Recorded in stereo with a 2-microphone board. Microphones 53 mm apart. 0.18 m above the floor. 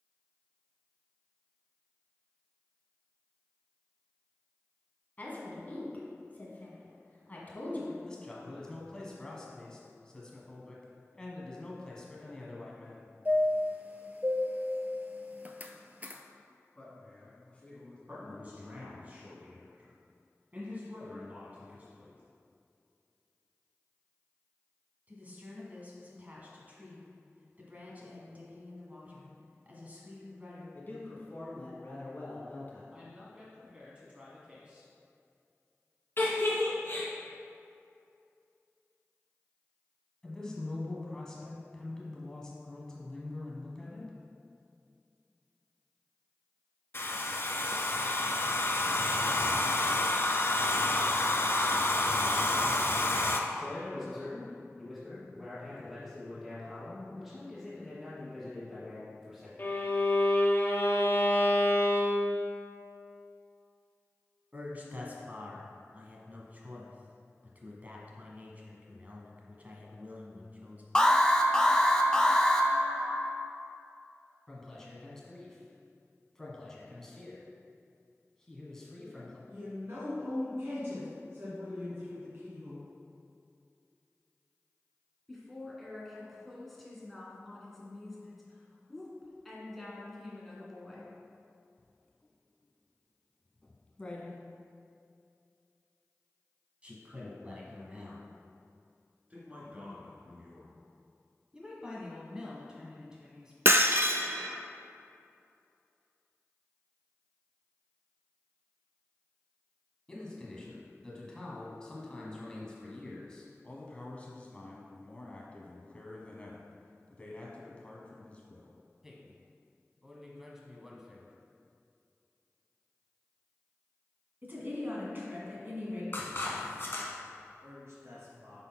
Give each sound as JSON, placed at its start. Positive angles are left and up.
{"t": 5.2, "sound": "a woman speaking", "side_deg": 35, "distance_m": 1.4}
{"t": 8.0, "sound": "a man speaking", "side_deg": 15, "distance_m": 1.2}
{"t": 13.2, "sound": "a chime", "side_deg": -30, "distance_m": 0.6}
{"t": 16.8, "sound": "a man speaking", "side_deg": 20, "distance_m": 2.0}
{"t": 18.1, "sound": "a man speaking", "side_deg": -35, "distance_m": 1.2}
{"t": 25.1, "sound": "a woman speaking", "side_deg": -30, "distance_m": 1.4}
{"t": 30.7, "sound": "a man speaking", "side_deg": 40, "distance_m": 1.6}
{"t": 32.9, "sound": "a woman speaking", "side_deg": -25, "distance_m": 1.3}
{"t": 36.2, "sound": "a giggle", "side_deg": 45, "distance_m": 1.6}
{"t": 40.2, "sound": "a woman speaking", "side_deg": 15, "distance_m": 1.2}
{"t": 46.9, "sound": "a hair dryer", "side_deg": 50, "distance_m": 0.5}
{"t": 53.5, "sound": "a man speaking", "side_deg": -10, "distance_m": 1.5}
{"t": 59.6, "sound": "a violin", "side_deg": 45, "distance_m": 0.7}
{"t": 64.5, "sound": "a man speaking", "side_deg": -30, "distance_m": 1.1}
{"t": 71.0, "sound": "an alarm", "side_deg": 15, "distance_m": 0.7}
{"t": 74.5, "sound": "a man speaking", "side_deg": 10, "distance_m": 1.4}
{"t": 79.5, "sound": "a woman speaking", "side_deg": -50, "distance_m": 2.0}
{"t": 85.3, "sound": "a woman speaking", "side_deg": 0, "distance_m": 1.8}
{"t": 91.8, "sound": "writing", "side_deg": 20, "distance_m": 0.8}
{"t": 96.8, "sound": "a man speaking", "side_deg": -25, "distance_m": 1.5}
{"t": 99.3, "sound": "a man speaking", "side_deg": -30, "distance_m": 2.0}
{"t": 101.5, "sound": "a woman speaking", "side_deg": -15, "distance_m": 1.1}
{"t": 103.7, "sound": "breaking glass", "side_deg": -50, "distance_m": 0.5}
{"t": 110.1, "sound": "a man speaking", "side_deg": 15, "distance_m": 1.3}
{"t": 113.6, "sound": "a man speaking", "side_deg": 25, "distance_m": 1.1}
{"t": 119.0, "sound": "a man speaking", "side_deg": -10, "distance_m": 1.0}
{"t": 124.4, "sound": "a woman speaking", "side_deg": -40, "distance_m": 1.7}
{"t": 126.1, "sound": "scissors", "side_deg": 45, "distance_m": 1.2}
{"t": 127.6, "sound": "a man speaking", "side_deg": -60, "distance_m": 2.5}